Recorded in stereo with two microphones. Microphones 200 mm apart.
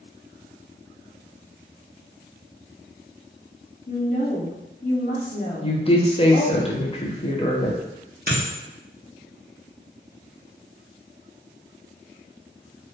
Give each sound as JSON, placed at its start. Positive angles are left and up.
{"t": 3.9, "sound": "a woman speaking", "side_deg": 40, "distance_m": 0.7}
{"t": 5.6, "sound": "a woman speaking", "side_deg": 30, "distance_m": 0.7}
{"t": 8.3, "sound": "a dropped coin", "side_deg": -50, "distance_m": 1.1}